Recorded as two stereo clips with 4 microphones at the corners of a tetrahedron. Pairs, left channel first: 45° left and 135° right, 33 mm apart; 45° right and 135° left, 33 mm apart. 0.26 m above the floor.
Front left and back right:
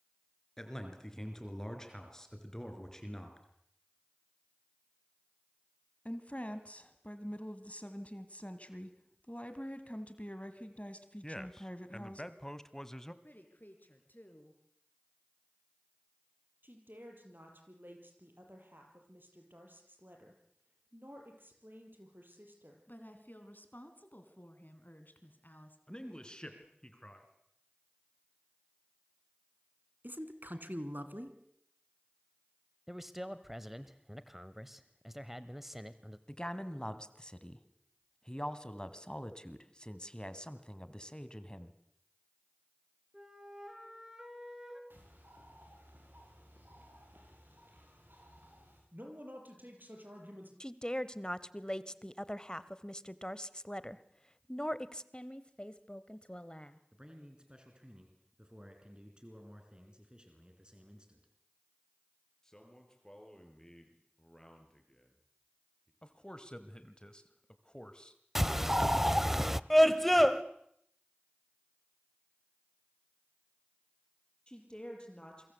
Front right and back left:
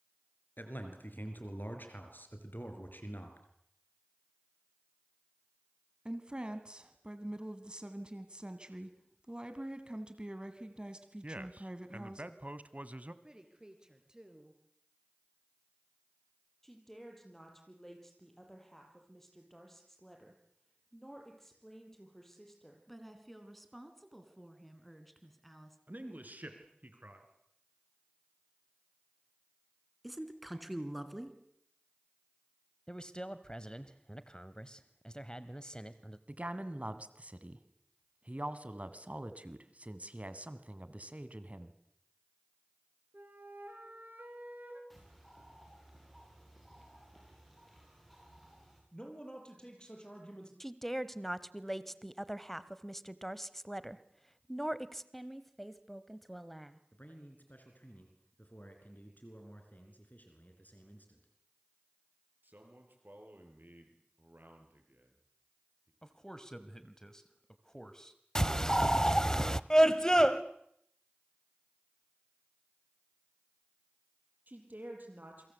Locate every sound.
0.6 s a man speaking: 35° right, 4 m
6.0 s a woman speaking: 80° left, 1.8 m
11.2 s a man speaking: 115° left, 1.5 m
13.2 s a woman speaking: 65° left, 4 m
16.6 s a woman speaking: 130° right, 6.5 m
22.9 s a woman speaking: 40° left, 3 m
25.9 s a man speaking: 105° left, 4 m
30.0 s a man speaking: 140° right, 2.5 m
32.9 s a man speaking: 70° right, 1.0 m
36.3 s a woman speaking: 100° left, 2.0 m
43.1 s a flute: 150° left, 4.5 m
44.9 s a bird: 135° right, 8 m
48.9 s a man speaking: 110° right, 7 m
50.6 s a woman speaking: 25° left, 1.0 m
55.1 s a woman speaking: 35° left, 1.0 m
56.9 s a man speaking: 80° right, 4 m
62.4 s a man speaking: 115° left, 6 m
66.0 s a man speaking: 5° left, 1.7 m
68.3 s a bird: 80° right, 0.6 m
69.7 s a scream: 40° right, 1.0 m
74.5 s a woman speaking: 105° left, 7 m